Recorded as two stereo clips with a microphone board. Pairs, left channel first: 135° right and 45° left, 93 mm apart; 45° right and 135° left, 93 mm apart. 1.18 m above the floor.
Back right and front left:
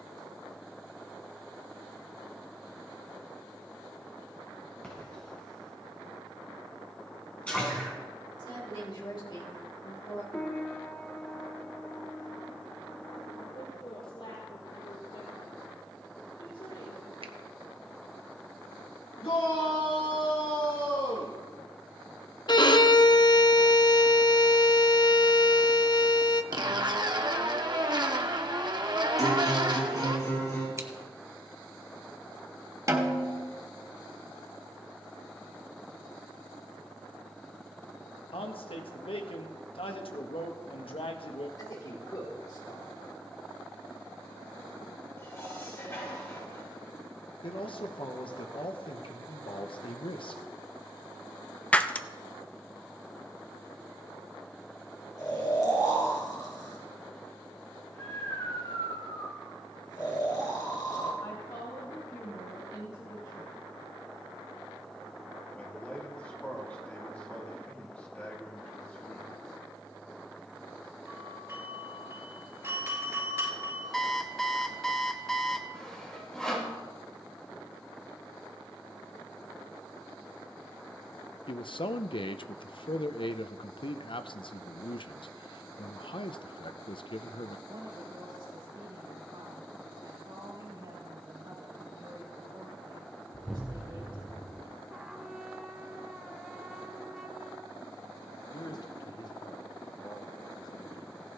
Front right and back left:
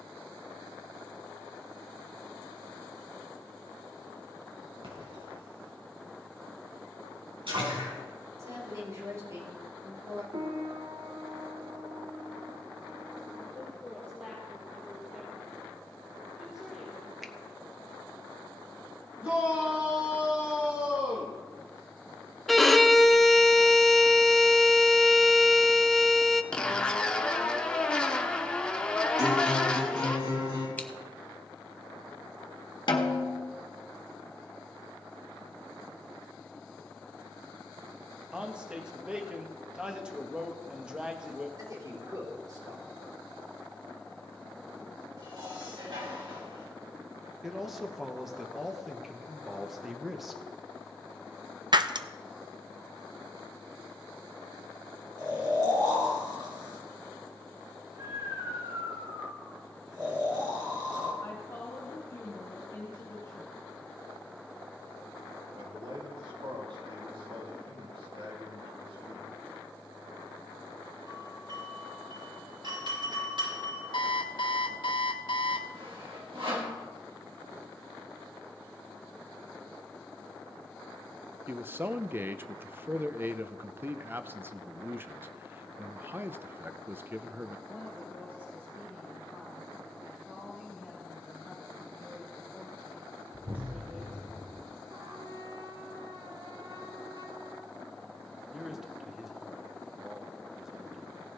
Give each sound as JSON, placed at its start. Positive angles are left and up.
{"t": 4.8, "sound": "a splash", "azimuth_deg": 145, "distance_m": 4.5}
{"t": 8.4, "sound": "a woman speaking", "azimuth_deg": -170, "distance_m": 4.5}
{"t": 10.3, "sound": "a piano", "azimuth_deg": 155, "distance_m": 1.3}
{"t": 13.5, "sound": "a woman speaking", "azimuth_deg": -145, "distance_m": 4.0}
{"t": 17.2, "sound": "a finger snap", "azimuth_deg": 45, "distance_m": 0.8}
{"t": 19.2, "sound": "a shout", "azimuth_deg": -155, "distance_m": 6.0}
{"t": 22.5, "sound": "a violin", "azimuth_deg": -135, "distance_m": 0.6}
{"t": 26.5, "sound": "a zipper", "azimuth_deg": 30, "distance_m": 1.0}
{"t": 29.2, "sound": "a guitar", "azimuth_deg": 170, "distance_m": 4.0}
{"t": 30.8, "sound": "scissors", "azimuth_deg": 20, "distance_m": 1.2}
{"t": 32.9, "sound": "a snare drum", "azimuth_deg": -10, "distance_m": 1.4}
{"t": 38.3, "sound": "a man speaking", "azimuth_deg": -145, "distance_m": 1.3}
{"t": 41.6, "sound": "a man speaking", "azimuth_deg": -175, "distance_m": 4.0}
{"t": 45.2, "sound": "dishes clattering", "azimuth_deg": 165, "distance_m": 5.0}
{"t": 47.4, "sound": "a man speaking", "azimuth_deg": -140, "distance_m": 1.1}
{"t": 51.7, "sound": "breaking glass", "azimuth_deg": 150, "distance_m": 0.5}
{"t": 55.2, "sound": "snoring", "azimuth_deg": 175, "distance_m": 4.5}
{"t": 61.2, "sound": "a woman speaking", "azimuth_deg": -95, "distance_m": 2.5}
{"t": 65.5, "sound": "a man speaking", "azimuth_deg": 150, "distance_m": 3.0}
{"t": 71.1, "sound": "a doorbell", "azimuth_deg": 110, "distance_m": 7.0}
{"t": 73.9, "sound": "an alarm clock", "azimuth_deg": -50, "distance_m": 1.0}
{"t": 75.7, "sound": "sawing", "azimuth_deg": 145, "distance_m": 2.5}
{"t": 81.5, "sound": "a man speaking", "azimuth_deg": -160, "distance_m": 0.5}
{"t": 87.7, "sound": "a woman speaking", "azimuth_deg": 80, "distance_m": 3.5}
{"t": 93.3, "sound": "an explosion", "azimuth_deg": 130, "distance_m": 1.3}
{"t": 94.9, "sound": "a trumpet", "azimuth_deg": 125, "distance_m": 1.2}
{"t": 98.5, "sound": "a man speaking", "azimuth_deg": -140, "distance_m": 1.0}